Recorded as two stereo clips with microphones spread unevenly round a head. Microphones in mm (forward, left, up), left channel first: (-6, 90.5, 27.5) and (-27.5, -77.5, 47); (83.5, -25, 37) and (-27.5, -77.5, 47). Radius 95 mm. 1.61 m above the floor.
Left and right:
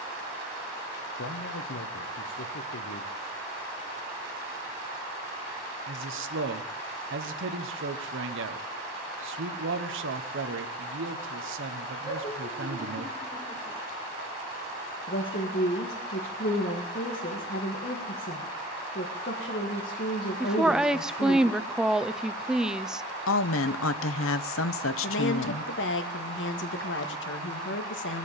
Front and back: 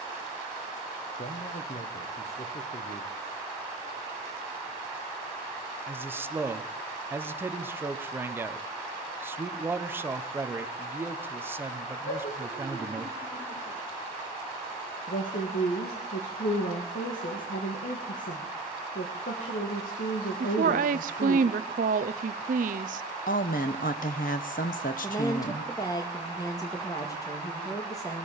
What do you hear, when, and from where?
1.2 s a man speaking: 75° left, 1.0 m
5.9 s a man speaking: 80° right, 1.2 m
12.1 s laughter: 25° left, 8.5 m
15.1 s a woman speaking: 40° left, 1.9 m
20.4 s a woman speaking: 175° left, 0.6 m
23.3 s a woman speaking: 70° left, 0.7 m
25.0 s a woman speaking: 95° left, 1.7 m